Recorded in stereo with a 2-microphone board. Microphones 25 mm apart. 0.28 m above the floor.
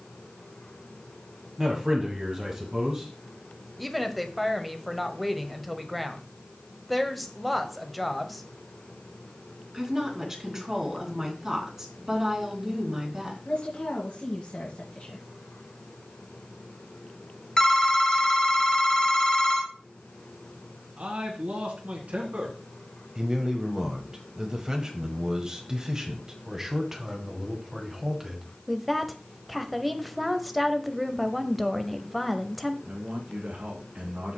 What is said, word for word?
Not a friend of yours, I suppose? Even if they fire me for not waiting until we ground. There's lots of jobs. I've not much control of my thoughts, but I'll do my best. Mister Carroll will see you, sir, said Fisher. I've lost my temper. He merely remarked that the Frenchman was deficient. For a short time, the little party halted. With that, Catherine flounced out of the room by one door in a violent temper. I want you to help and not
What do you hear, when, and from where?
1.6 s a man speaking: 25° right (ahead or behind), 1.7 m
3.8 s a woman speaking: centre (ahead or behind), 1.1 m
9.7 s a woman speaking: 15° right (ahead or behind), 3 m
13.4 s a woman speaking: 60° left (ahead or behind), 2.5 m
17.6 s a phone ringing: 25° left (ahead or behind), 1.3 m
21.0 s a man speaking: 60° right (ahead or behind), 3.5 m
23.1 s a man speaking: 25° right (ahead or behind), 1.4 m
26.5 s a man speaking: 15° right (ahead or behind), 2 m
28.7 s a woman speaking: centre (ahead or behind), 0.9 m
32.8 s a man speaking: 70° right (ahead or behind), 6.5 m